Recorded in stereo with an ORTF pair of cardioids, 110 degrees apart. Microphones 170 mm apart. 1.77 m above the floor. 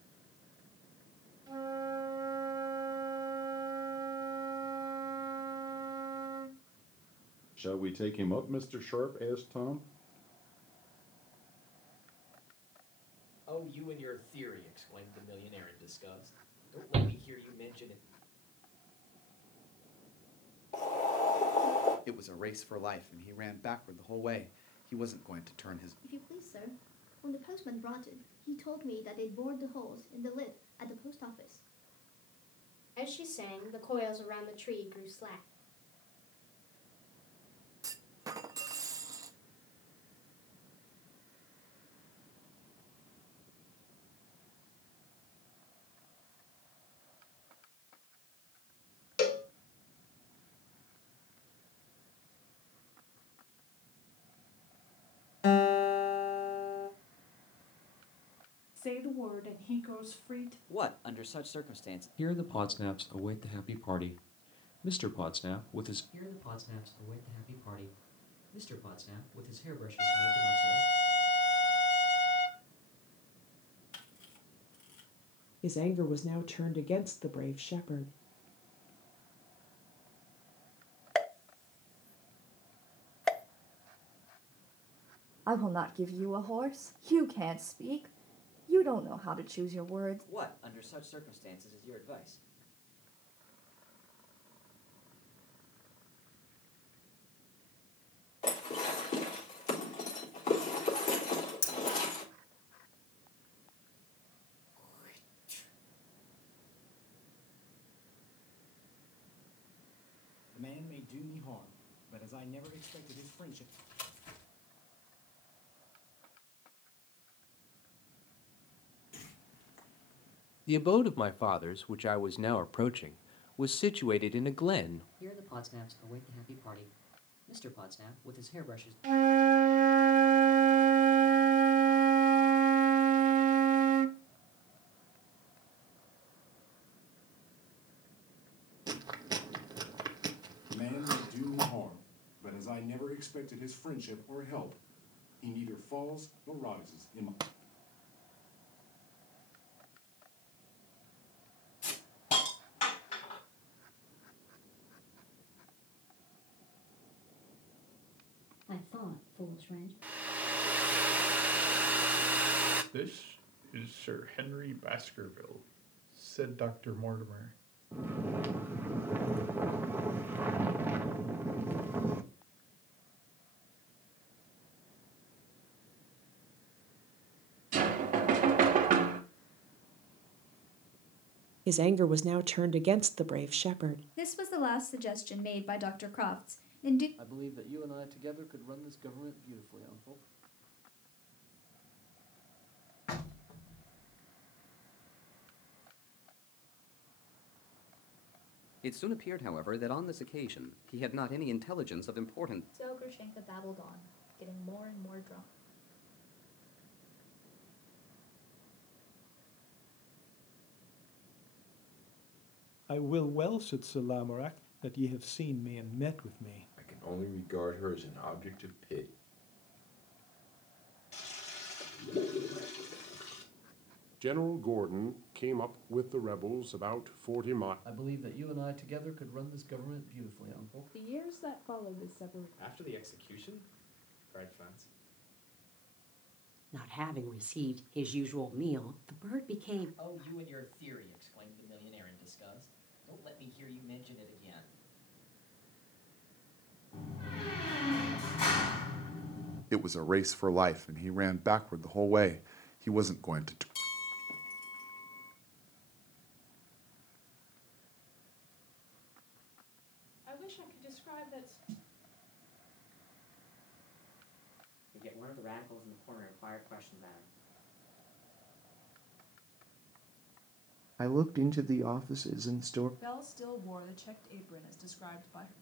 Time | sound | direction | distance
1.5 | a flute | 20° right | 1.1 m
7.6 | a man speaking | 5° left | 0.8 m
13.5 | a man speaking | 40° left | 2.5 m
16.9 | a shout | 40° right | 1.3 m
20.7 | boiling | 45° left | 2.5 m
22.1 | a man speaking | 65° left | 0.9 m
26.0 | a woman speaking | 55° left | 1.2 m
33.0 | a woman speaking | 50° left | 3 m
37.8 | a clunk | 20° right | 0.6 m
49.2 | a cowbell | 60° left | 1.6 m
55.4 | a guitar | 70° left | 2.5 m
58.8 | a woman speaking | 45° left | 2.5 m
60.7 | a man speaking | 35° left | 0.8 m
62.2 | a man speaking | 30° left | 0.9 m
66.1 | a man speaking | 50° left | 4 m
70.0 | a trumpet | 40° left | 2 m
73.9 | a camera shutter | 50° left | 2.5 m
75.6 | a woman speaking | 35° left | 0.8 m
81.2 | a pop | 5° left | 0.6 m
85.5 | a woman speaking | 20° right | 0.8 m
90.3 | a man speaking | 40° left | 2 m
98.4 | dishes clattering | 50° left | 3 m
101.6 | keys jangling | 50° left | 3.5 m
104.8 | throat clearing | 35° left | 3 m
110.5 | a man speaking | 45° left | 2.0 m
112.6 | sawing | 50° left | 3 m
119.1 | a whoosh | 65° left | 3 m
120.7 | a man speaking | 30° left | 0.5 m
125.2 | a man speaking | 25° left | 1.6 m
129.0 | a flute | 50° right | 0.8 m
138.9 | chewing | 25° right | 1.0 m
140.7 | a man speaking | 55° left | 3.5 m
147.4 | a pop | 25° right | 0.5 m
151.8 | a hiss | 50° left | 4 m
158.7 | a woman speaking | 45° left | 3.5 m
160.0 | a hair dryer | 10° right | 0.9 m
162.9 | a man speaking | 65° right | 1.4 m
167.9 | snoring | 10° right | 1.0 m
177.7 | knocking | 55° right | 1.3 m
181.7 | a woman speaking | 40° right | 0.6 m
184.2 | a woman speaking | 55° left | 1.3 m
187.2 | a man speaking | 25° right | 1.2 m
193.1 | knocking | 65° left | 3.5 m
198.8 | a man speaking | 70° left | 0.6 m
202.7 | a woman speaking | 35° left | 2.5 m
212.9 | a man speaking | 40° left | 0.6 m
216.8 | a man speaking | 40° left | 2.5 m
221.1 | a toilet flushing | 40° left | 2.5 m
224.2 | a man speaking | 30° right | 0.8 m
227.8 | a man speaking | 55° right | 1.7 m
230.9 | a woman speaking | 30° left | 0.9 m
232.6 | a man speaking | 35° left | 2.5 m
236.7 | a woman speaking | 5° right | 1.3 m
240.0 | a man speaking | 40° left | 3 m
246.9 | a door slam | 35° left | 3 m
249.7 | a man speaking | 20° right | 0.6 m
253.8 | a bell | 60° left | 3 m
260.2 | a woman speaking | 50° left | 3.5 m
261.7 | a snare drum | 55° right | 0.8 m
264.9 | a man speaking | 65° left | 2 m
271.0 | a man speaking | 20° right | 0.6 m
273.0 | a woman speaking | 25° left | 2 m